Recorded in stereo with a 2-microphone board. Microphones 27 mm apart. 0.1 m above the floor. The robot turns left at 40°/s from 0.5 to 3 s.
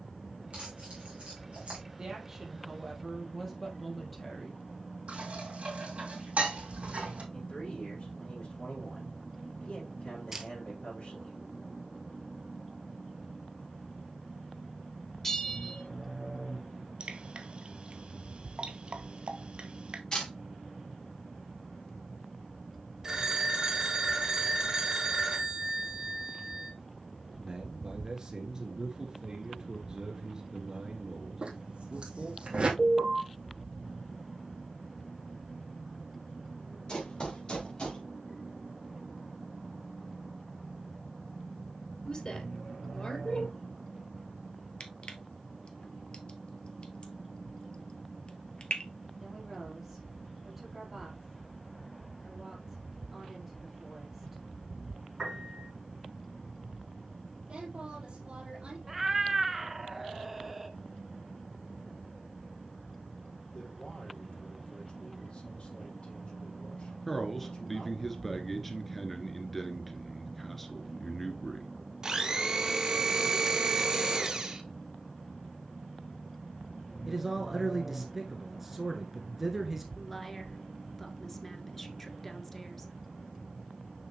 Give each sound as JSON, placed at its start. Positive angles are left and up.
{"t": 0.5, "sound": "tearing paper", "side_deg": -65, "distance_m": 3.5}
{"t": 2.0, "sound": "a woman speaking", "azimuth_deg": -145, "distance_m": 2.5}
{"t": 5.1, "sound": "dishes clattering", "side_deg": -65, "distance_m": 3.5}
{"t": 7.3, "sound": "a man speaking", "side_deg": 50, "distance_m": 5.5}
{"t": 10.3, "sound": "a camera shutter", "side_deg": -20, "distance_m": 1.1}
{"t": 15.2, "sound": "a bell", "side_deg": 15, "distance_m": 2.0}
{"t": 17.0, "sound": "dripping", "side_deg": -50, "distance_m": 0.8}
{"t": 20.1, "sound": "a camera shutter", "side_deg": 25, "distance_m": 4.0}
{"t": 23.0, "sound": "a phone ringing", "side_deg": -30, "distance_m": 1.4}
{"t": 27.4, "sound": "a man speaking", "side_deg": -25, "distance_m": 1.6}
{"t": 31.4, "sound": "a zipper", "side_deg": -45, "distance_m": 2.5}
{"t": 32.8, "sound": "an alarm", "side_deg": 10, "distance_m": 3.5}
{"t": 36.9, "sound": "running footsteps", "side_deg": 40, "distance_m": 4.5}
{"t": 42.0, "sound": "a woman speaking", "side_deg": 40, "distance_m": 3.0}
{"t": 44.8, "sound": "crushing", "side_deg": 45, "distance_m": 1.2}
{"t": 49.2, "sound": "a woman speaking", "side_deg": -10, "distance_m": 3.5}
{"t": 55.2, "sound": "a piano", "side_deg": -5, "distance_m": 6.0}
{"t": 57.5, "sound": "a woman speaking", "side_deg": -50, "distance_m": 3.5}
{"t": 58.9, "sound": "a cat meowing", "side_deg": -15, "distance_m": 0.7}
{"t": 63.5, "sound": "a man speaking", "side_deg": 45, "distance_m": 4.5}
{"t": 67.1, "sound": "a man speaking", "side_deg": 5, "distance_m": 1.4}
{"t": 72.0, "sound": "a blender", "side_deg": -30, "distance_m": 1.2}
{"t": 77.1, "sound": "a man speaking", "side_deg": -10, "distance_m": 1.2}
{"t": 80.0, "sound": "a woman speaking", "side_deg": 10, "distance_m": 1.6}